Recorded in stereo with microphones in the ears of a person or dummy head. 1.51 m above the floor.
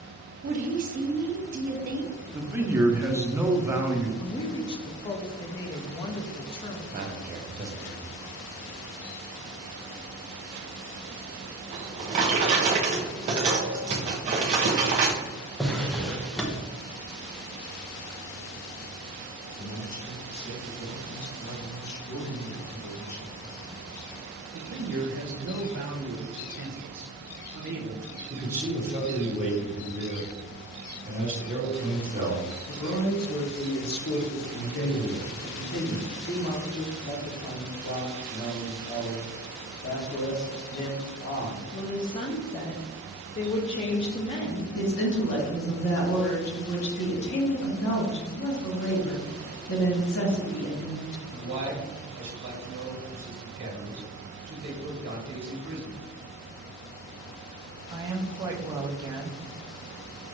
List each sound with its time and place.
0.4 s a woman speaking: 45° right (ahead or behind), 0.9 m
2.3 s a man speaking: 10° right (ahead or behind), 0.6 m
4.2 s a woman speaking: 25° left (ahead or behind), 0.5 m
6.9 s a man speaking: 45° right (ahead or behind), 0.8 m
11.7 s a drawer: 25° right (ahead or behind), 0.6 m
15.6 s a drawer: 5° left (ahead or behind), 0.6 m
19.6 s a man speaking: 80° left, 1.9 m
24.5 s a man speaking: 60° right (ahead or behind), 0.6 m
28.3 s a man speaking: 35° right (ahead or behind), 1.1 m
32.7 s a man speaking: 65° left (ahead or behind), 1.0 m
35.3 s a man speaking: 65° left (ahead or behind), 1.3 m
41.7 s a woman speaking: 30° left (ahead or behind), 0.6 m
44.8 s a woman speaking: 65° left (ahead or behind), 2.0 m
51.3 s a man speaking: 60° right (ahead or behind), 1.4 m
57.9 s a woman speaking: 15° right (ahead or behind), 0.5 m